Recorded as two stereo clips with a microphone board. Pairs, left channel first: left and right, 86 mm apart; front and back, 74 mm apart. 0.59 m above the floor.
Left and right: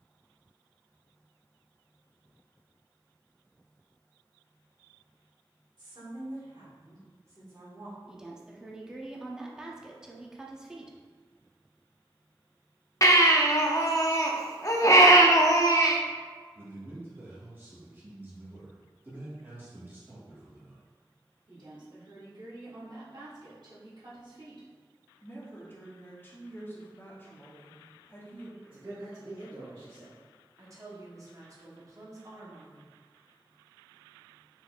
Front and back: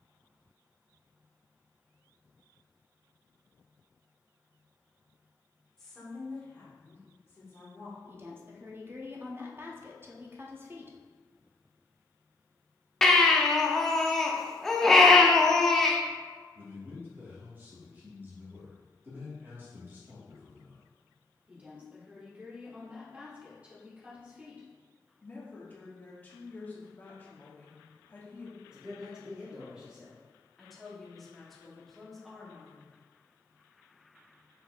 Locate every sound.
5.8 s a woman speaking: 85° right, 1.8 m; by 8.0 s 40° right, 1.9 m
8.1 s a woman speaking: 165° right, 0.6 m
13.0 s a baby crying: 80° left, 0.5 m
16.6 s a man speaking: 140° right, 1.5 m
21.5 s a woman speaking: 110° right, 1.6 m
25.2 s a woman speaking: 45° left, 1.0 m
28.6 s a man speaking: 105° right, 1.6 m
30.6 s a woman speaking: 85° right, 1.0 m